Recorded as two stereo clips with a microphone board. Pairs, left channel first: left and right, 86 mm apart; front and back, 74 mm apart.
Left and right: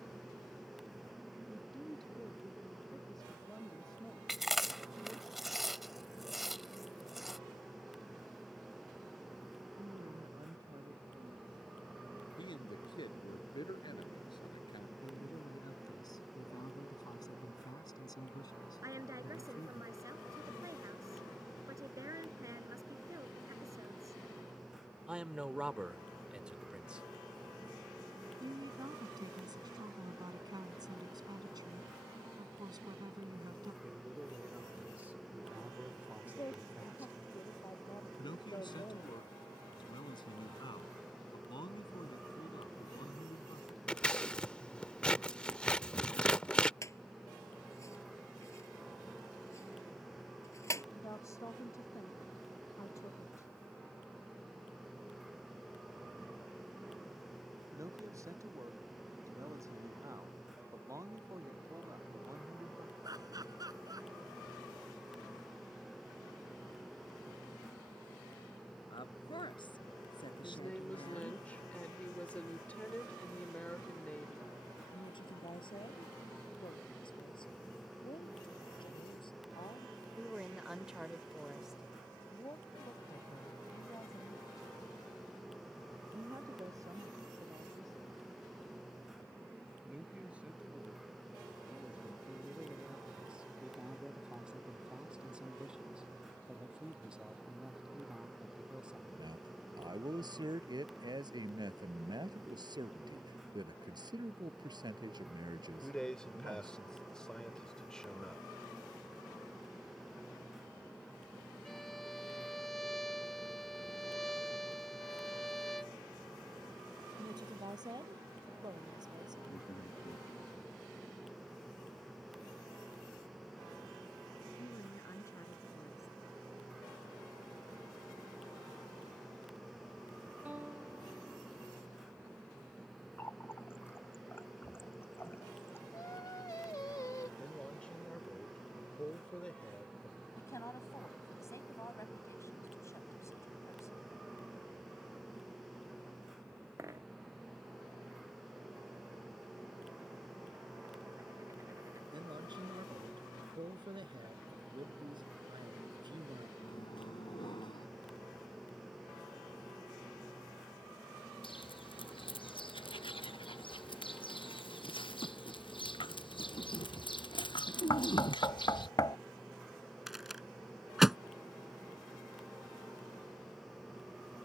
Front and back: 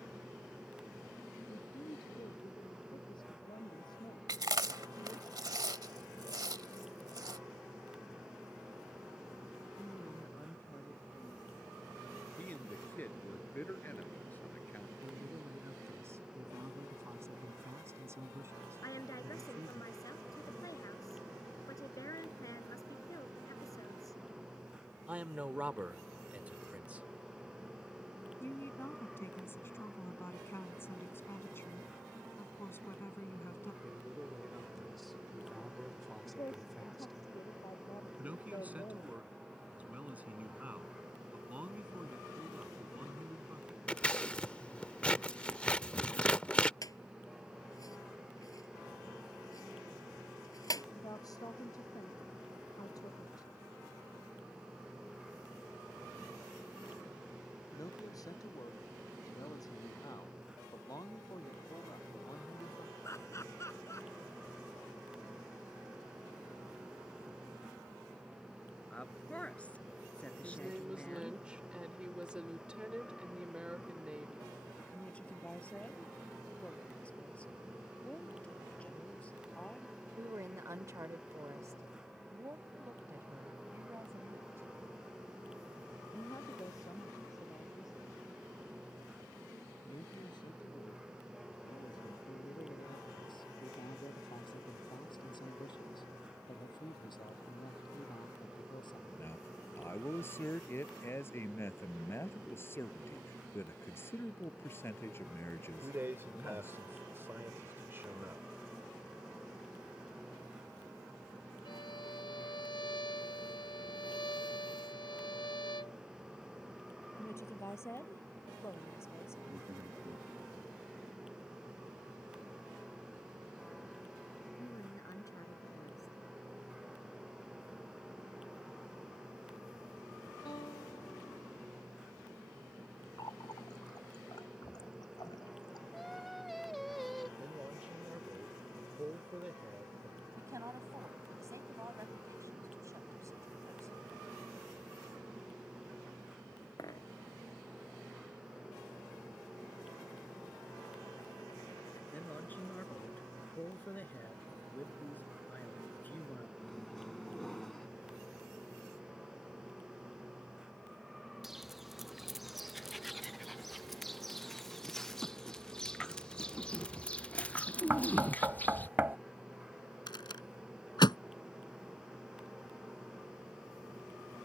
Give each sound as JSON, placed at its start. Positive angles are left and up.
{"t": 1.5, "sound": "a woman speaking", "azimuth_deg": 5}
{"t": 4.3, "sound": "chewing", "azimuth_deg": -175}
{"t": 9.8, "sound": "a woman speaking", "azimuth_deg": -60}
{"t": 12.4, "sound": "a man speaking", "azimuth_deg": 65}
{"t": 15.0, "sound": "a man speaking", "azimuth_deg": 125}
{"t": 18.8, "sound": "a woman speaking", "azimuth_deg": -40}
{"t": 25.1, "sound": "a man speaking", "azimuth_deg": -145}
{"t": 28.4, "sound": "a woman speaking", "azimuth_deg": -55}
{"t": 33.8, "sound": "a man speaking", "azimuth_deg": -85}
{"t": 36.2, "sound": "a woman speaking", "azimuth_deg": 35}
{"t": 38.2, "sound": "a man speaking", "azimuth_deg": 110}
{"t": 43.9, "sound": "scissors", "azimuth_deg": 40}
{"t": 46.8, "sound": "a squeak", "azimuth_deg": 35}
{"t": 51.0, "sound": "a woman speaking", "azimuth_deg": 35}
{"t": 57.7, "sound": "a man speaking", "azimuth_deg": -40}
{"t": 63.0, "sound": "laughter", "azimuth_deg": -50}
{"t": 68.9, "sound": "a woman speaking", "azimuth_deg": 75}
{"t": 70.4, "sound": "a woman speaking", "azimuth_deg": 130}
{"t": 74.9, "sound": "a woman speaking", "azimuth_deg": 75}
{"t": 80.2, "sound": "a woman speaking", "azimuth_deg": -170}
{"t": 82.3, "sound": "a woman speaking", "azimuth_deg": 130}
{"t": 86.1, "sound": "a woman speaking", "azimuth_deg": -40}
{"t": 89.8, "sound": "a man speaking", "azimuth_deg": -15}
{"t": 92.3, "sound": "a man speaking", "azimuth_deg": -10}
{"t": 99.2, "sound": "a man speaking", "azimuth_deg": -60}
{"t": 105.8, "sound": "a man speaking", "azimuth_deg": 165}
{"t": 111.7, "sound": "a violin", "azimuth_deg": 5}
{"t": 117.2, "sound": "a woman speaking", "azimuth_deg": -55}
{"t": 119.5, "sound": "a man speaking", "azimuth_deg": 125}
{"t": 124.6, "sound": "a woman speaking", "azimuth_deg": 40}
{"t": 130.4, "sound": "a guitar", "azimuth_deg": -20}
{"t": 133.2, "sound": "a running tap", "azimuth_deg": 25}
{"t": 135.9, "sound": "singing", "azimuth_deg": 90}
{"t": 137.4, "sound": "a man speaking", "azimuth_deg": 145}
{"t": 140.4, "sound": "a woman speaking", "azimuth_deg": 140}
{"t": 146.8, "sound": "a dropped coin", "azimuth_deg": -35}
{"t": 152.1, "sound": "a man speaking", "azimuth_deg": -65}
{"t": 156.6, "sound": "a microwave", "azimuth_deg": 85}
{"t": 161.4, "sound": "footsteps", "azimuth_deg": 95}
{"t": 167.9, "sound": "knocking", "azimuth_deg": 120}
{"t": 170.1, "sound": "a rattle", "azimuth_deg": -5}